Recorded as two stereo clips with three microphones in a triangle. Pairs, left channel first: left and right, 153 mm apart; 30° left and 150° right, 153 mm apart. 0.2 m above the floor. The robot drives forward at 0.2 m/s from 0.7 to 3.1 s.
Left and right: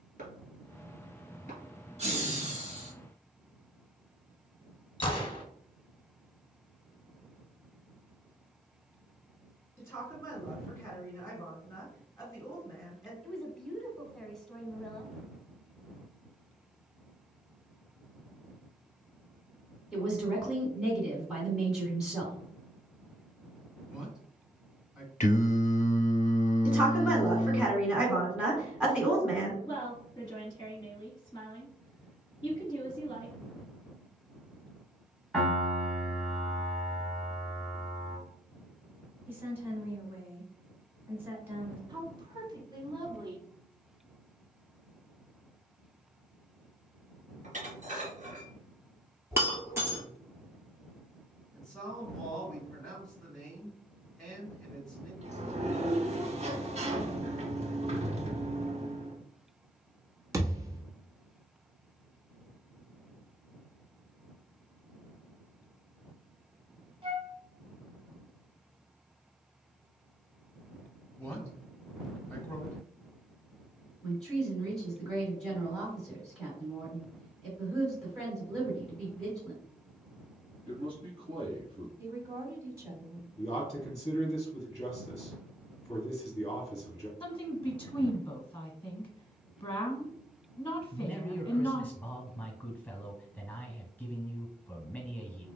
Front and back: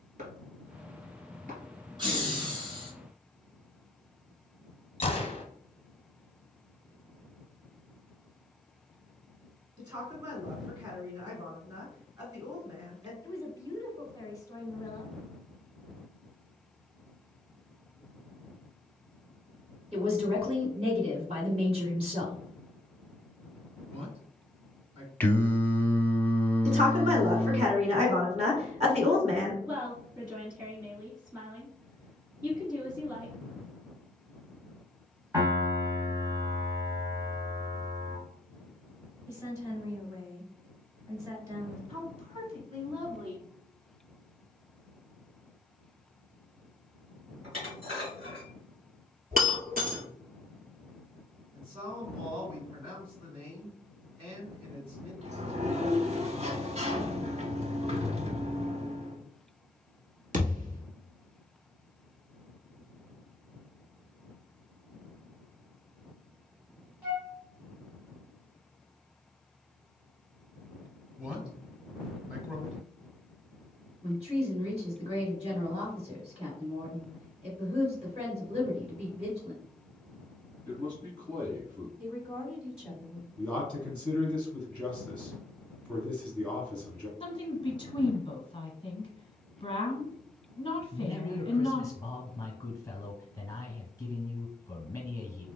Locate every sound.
0.2 s chopping: 120° right, 1.5 m; by 1.6 s 125° right, 1.5 m
2.0 s laughter: 100° right, 1.9 m; by 2.9 s 105° right, 1.9 m
5.0 s a gunshot: 55° left, 0.7 m
9.8 s a woman speaking: 155° left, 2.0 m
13.2 s a woman speaking: 10° left, 1.0 m
19.9 s a woman speaking: 175° right, 1.8 m
23.9 s a man speaking: 175° right, 1.4 m
25.2 s singing: 105° left, 0.6 m
26.6 s a woman speaking: 170° right, 1.7 m
29.6 s a woman speaking: 150° left, 1.8 m
35.3 s a piano: straight behind, 1.3 m
39.3 s a woman speaking: 135° right, 1.6 m
41.9 s a woman speaking: 135° right, 1.4 m
47.4 s dishes clattering: 105° right, 1.7 m
49.3 s breaking glass: 165° right, 1.5 m
51.5 s a man speaking: 175° left, 1.4 m
55.2 s a sliding door: 120° right, 0.6 m
60.3 s a thud: 155° right, 1.0 m
67.0 s a flute: 80° right, 1.4 m
71.2 s a man speaking: 135° left, 0.9 m
74.0 s a woman speaking: 175° right, 1.8 m
80.7 s a man speaking: 100° right, 1.6 m
82.0 s a woman speaking: 75° right, 1.4 m
83.4 s a man speaking: 130° left, 1.2 m
87.2 s a woman speaking: 35° left, 1.1 m
90.9 s a man speaking: 30° left, 1.1 m